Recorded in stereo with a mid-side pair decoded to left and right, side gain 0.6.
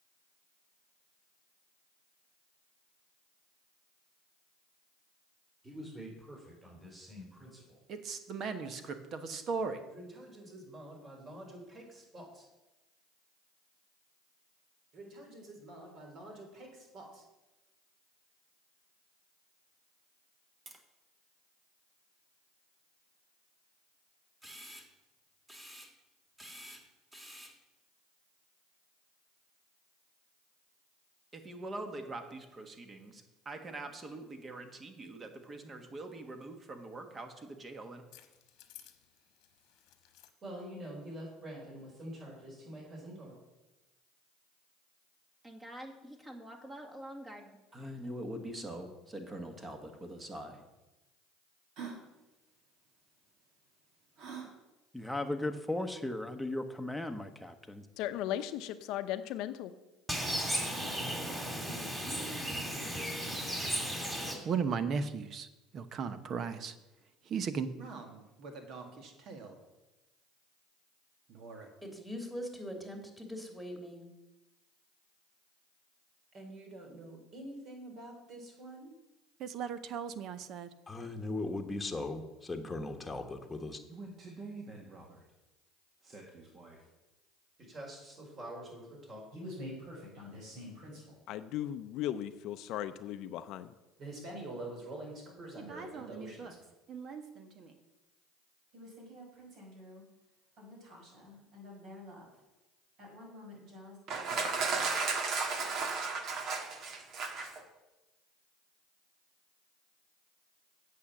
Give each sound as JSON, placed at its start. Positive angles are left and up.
{"t": 5.6, "sound": "a man speaking", "azimuth_deg": -25, "distance_m": 3.5}
{"t": 7.9, "sound": "a man speaking", "azimuth_deg": -50, "distance_m": 1.2}
{"t": 9.9, "sound": "a man speaking", "azimuth_deg": -35, "distance_m": 4.0}
{"t": 14.9, "sound": "a man speaking", "azimuth_deg": -55, "distance_m": 4.0}
{"t": 20.7, "sound": "tapping", "azimuth_deg": -30, "distance_m": 1.3}
{"t": 24.4, "sound": "a camera shutter", "azimuth_deg": -15, "distance_m": 2.0}
{"t": 31.3, "sound": "a woman speaking", "azimuth_deg": -30, "distance_m": 1.6}
{"t": 38.1, "sound": "keys jangling", "azimuth_deg": 70, "distance_m": 1.1}
{"t": 40.4, "sound": "a woman speaking", "azimuth_deg": -35, "distance_m": 5.0}
{"t": 45.4, "sound": "a woman speaking", "azimuth_deg": -25, "distance_m": 2.0}
{"t": 47.7, "sound": "a man speaking", "azimuth_deg": -25, "distance_m": 1.9}
{"t": 51.8, "sound": "a gasp", "azimuth_deg": -65, "distance_m": 2.5}
{"t": 54.9, "sound": "a man speaking", "azimuth_deg": 0, "distance_m": 1.1}
{"t": 58.0, "sound": "a woman speaking", "azimuth_deg": 70, "distance_m": 0.7}
{"t": 60.1, "sound": "a bird", "azimuth_deg": -15, "distance_m": 2.5}
{"t": 64.5, "sound": "a man speaking", "azimuth_deg": -45, "distance_m": 0.9}
{"t": 67.8, "sound": "a man speaking", "azimuth_deg": -60, "distance_m": 2.0}
{"t": 71.8, "sound": "a woman speaking", "azimuth_deg": -10, "distance_m": 3.0}
{"t": 76.3, "sound": "a woman speaking", "azimuth_deg": -50, "distance_m": 3.0}
{"t": 79.4, "sound": "a woman speaking", "azimuth_deg": -60, "distance_m": 0.7}
{"t": 80.9, "sound": "a man speaking", "azimuth_deg": 10, "distance_m": 1.4}
{"t": 83.9, "sound": "a man speaking", "azimuth_deg": -40, "distance_m": 1.9}
{"t": 87.6, "sound": "a man speaking", "azimuth_deg": -40, "distance_m": 5.0}
{"t": 89.3, "sound": "a man speaking", "azimuth_deg": -60, "distance_m": 5.5}
{"t": 91.3, "sound": "a man speaking", "azimuth_deg": 65, "distance_m": 0.6}
{"t": 94.0, "sound": "a man speaking", "azimuth_deg": -50, "distance_m": 4.5}
{"t": 95.6, "sound": "a woman speaking", "azimuth_deg": -50, "distance_m": 1.3}
{"t": 98.7, "sound": "a woman speaking", "azimuth_deg": -60, "distance_m": 5.5}
{"t": 104.1, "sound": "crushing", "azimuth_deg": -55, "distance_m": 1.6}